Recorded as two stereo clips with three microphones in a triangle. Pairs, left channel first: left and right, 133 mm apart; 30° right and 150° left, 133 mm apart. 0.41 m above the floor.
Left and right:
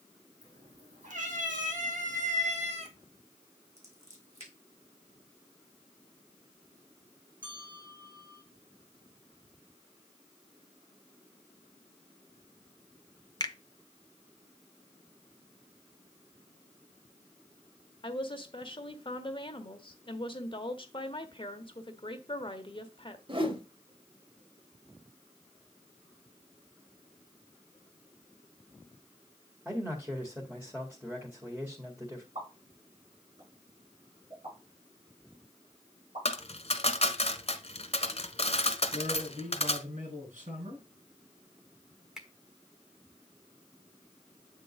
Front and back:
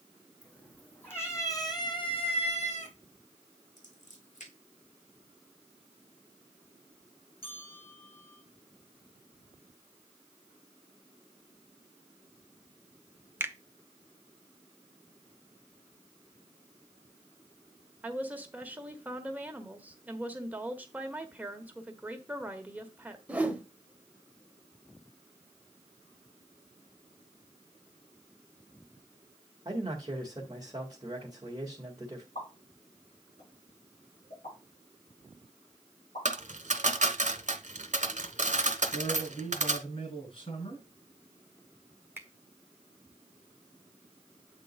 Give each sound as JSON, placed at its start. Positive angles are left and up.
{"t": 0.4, "sound": "a cat meowing", "azimuth_deg": -115, "distance_m": 2.5}
{"t": 3.8, "sound": "scissors", "azimuth_deg": -55, "distance_m": 4.5}
{"t": 7.4, "sound": "a bell", "azimuth_deg": -75, "distance_m": 6.5}
{"t": 13.4, "sound": "a finger snap", "azimuth_deg": 95, "distance_m": 0.6}
{"t": 18.0, "sound": "a woman speaking", "azimuth_deg": 80, "distance_m": 1.2}
{"t": 23.3, "sound": "a whoosh", "azimuth_deg": -130, "distance_m": 1.1}
{"t": 29.6, "sound": "a man speaking", "azimuth_deg": -160, "distance_m": 1.9}
{"t": 32.4, "sound": "a pop", "azimuth_deg": -55, "distance_m": 6.0}
{"t": 36.2, "sound": "a dropped coin", "azimuth_deg": 130, "distance_m": 1.1}
{"t": 38.9, "sound": "a man speaking", "azimuth_deg": -75, "distance_m": 6.5}
{"t": 42.2, "sound": "a finger snap", "azimuth_deg": -170, "distance_m": 1.2}